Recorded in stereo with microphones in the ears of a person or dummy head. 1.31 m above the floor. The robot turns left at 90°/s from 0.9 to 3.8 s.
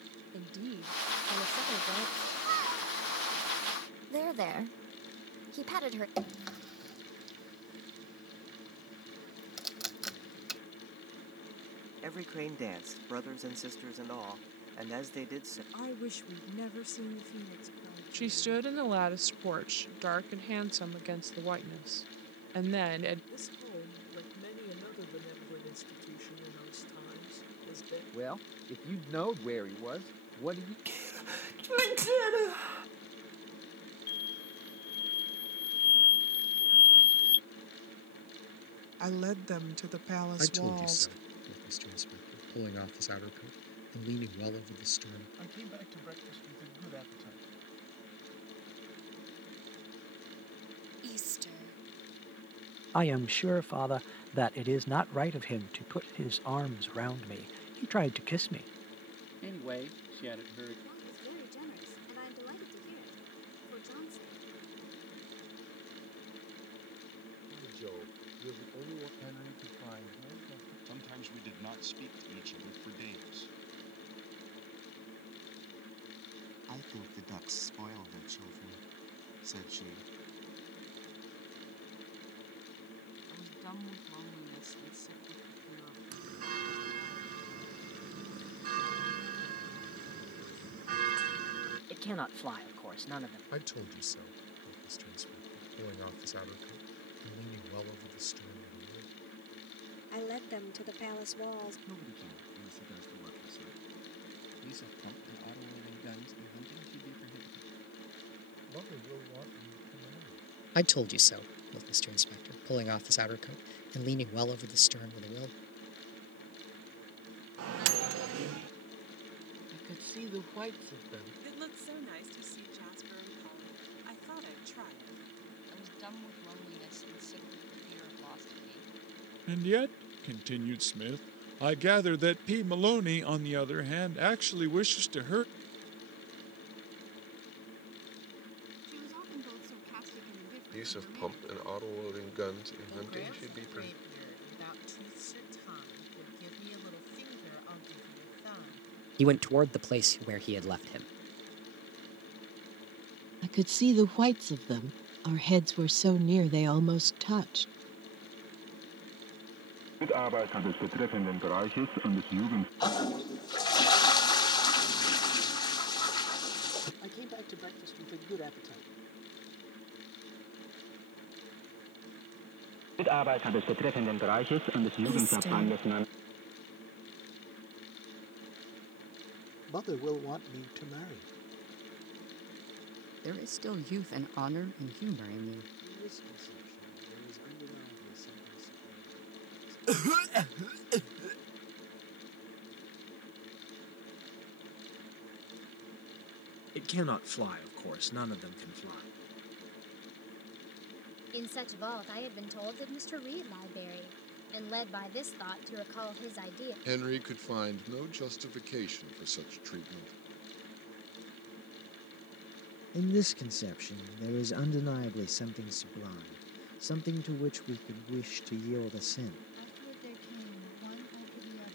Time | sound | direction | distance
0.3 | a woman speaking | 100° right | ?
2.2 | a child speaking | 105° right | ?
4.1 | a woman speaking | 55° right (ahead or behind) | ?
6.2 | dripping | 5° right (ahead or behind) | ?
12.0 | a man speaking | 10° right (ahead or behind) | ?
15.7 | a woman speaking | 75° left (ahead or behind) | ?
18.1 | a woman speaking | 70° right (ahead or behind) | ?
23.3 | a woman speaking | 70° left (ahead or behind) | ?
28.1 | a man speaking | 15° left (ahead or behind) | ?
30.9 | a sneeze | 5° right (ahead or behind) | ?
34.1 | an explosion | 50° left (ahead or behind) | ?
39.0 | a woman speaking | 75° right (ahead or behind) | ?
40.4 | a man speaking | 75° left (ahead or behind) | ?
45.4 | a man speaking | 5° right (ahead or behind) | ?
51.0 | a woman speaking | 50° right (ahead or behind) | ?
52.9 | a man speaking | 15° left (ahead or behind) | ?
59.4 | a man speaking | 5° left (ahead or behind) | ?
60.9 | a woman speaking | 80° left | ?
67.5 | a man speaking | 20° right (ahead or behind) | ?
69.2 | a man speaking | 25° left (ahead or behind) | ?
70.9 | a man speaking | 45° right (ahead or behind) | ?
76.7 | a man speaking | 25° right (ahead or behind) | ?
83.3 | a woman speaking | 30° left (ahead or behind) | ?
86.1 | a bell | 40° right (ahead or behind) | ?
91.9 | a man speaking | 15° left (ahead or behind) | ?
93.5 | a man speaking | 80° left | ?
100.1 | a woman speaking | 45° left (ahead or behind) | ?
101.9 | a man speaking | 5° left (ahead or behind) | ?
104.6 | a man speaking | 45° left (ahead or behind) | ?
108.7 | a man speaking | 25° right (ahead or behind) | ?
110.8 | a man speaking | 45° left (ahead or behind) | ?
117.6 | a microwave | 75° right (ahead or behind) | ?
119.7 | a woman speaking | 15° right (ahead or behind) | ?
121.4 | a woman speaking | 60° right (ahead or behind) | ?
125.7 | a woman speaking | 5° right (ahead or behind) | ?
129.5 | a man speaking | 45° right (ahead or behind) | ?
138.9 | a woman speaking | 30° right (ahead or behind) | ?
140.7 | a man speaking | 5° right (ahead or behind) | ?
142.9 | a woman speaking | 75° left (ahead or behind) | ?
149.2 | a man speaking | 55° right (ahead or behind) | ?
153.4 | a woman speaking | 35° right (ahead or behind) | ?
160.0 | a man speaking | 25° right (ahead or behind) | ?
162.8 | a toilet flushing | 25° left (ahead or behind) | ?
167.0 | a man speaking | 20° left (ahead or behind) | ?
173.0 | a man speaking | 35° right (ahead or behind) | ?
175.1 | a woman speaking | 5° right (ahead or behind) | ?
179.7 | a man speaking | 20° left (ahead or behind) | ?
183.2 | a man speaking | 60° right (ahead or behind) | ?
185.8 | a man speaking | 55° left (ahead or behind) | ?
189.9 | a cough | 35° right (ahead or behind) | ?
196.8 | a man speaking | 60° left (ahead or behind) | ?
201.3 | a woman speaking | 10° left (ahead or behind) | ?
206.8 | a man speaking | 70° right (ahead or behind) | ?
212.9 | a man speaking | 50° left (ahead or behind) | ?
219.6 | a woman speaking | 50° left (ahead or behind) | ?